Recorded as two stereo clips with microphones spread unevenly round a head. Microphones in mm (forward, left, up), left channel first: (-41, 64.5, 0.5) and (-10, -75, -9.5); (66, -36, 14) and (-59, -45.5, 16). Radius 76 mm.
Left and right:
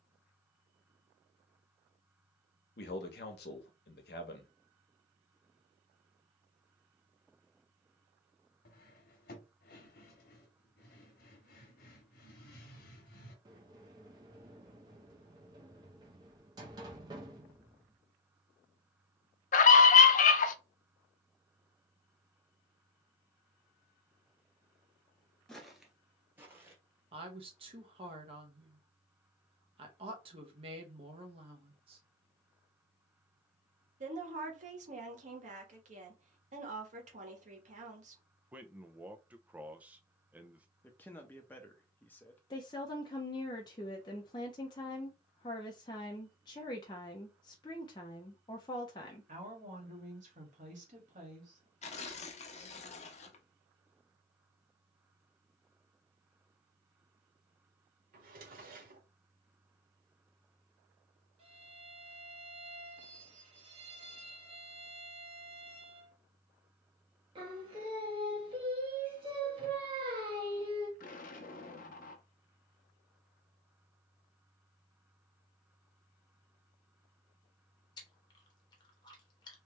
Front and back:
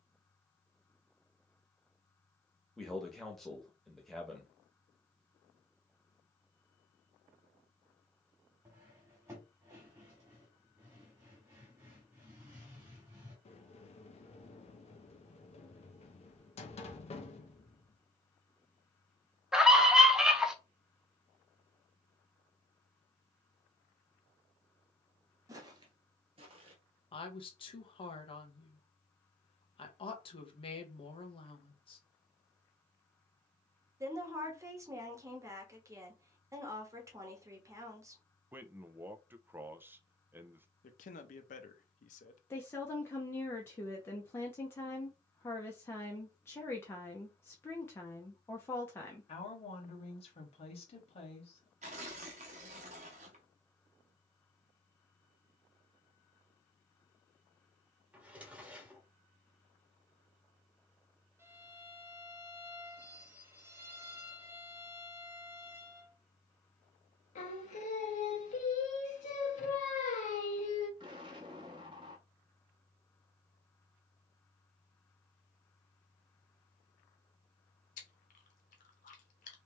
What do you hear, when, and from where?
2.8 s a man speaking: 90° left, 1.0 m
8.7 s cutlery clinking: 110° left, 1.4 m
13.4 s a sliding door: 20° right, 0.9 m
19.5 s a scream: 100° left, 0.6 m
25.5 s footsteps: 175° left, 1.0 m; by 26.8 s 150° right, 1.6 m
27.1 s a woman speaking: 30° right, 1.2 m
34.0 s a woman speaking: 110° right, 1.6 m
38.5 s a man speaking: 130° right, 0.5 m
40.8 s a man speaking: 20° left, 0.7 m
42.5 s a woman speaking: 60° left, 0.7 m
49.3 s a woman speaking: 35° right, 1.8 m
51.8 s tearing paper: 140° left, 0.8 m
58.1 s a drawer: 95° right, 1.4 m
61.4 s a violin: 110° right, 1.2 m
67.3 s singing: 20° right, 1.4 m
71.0 s an explosion: 125° left, 0.8 m
78.0 s chewing: 35° left, 0.9 m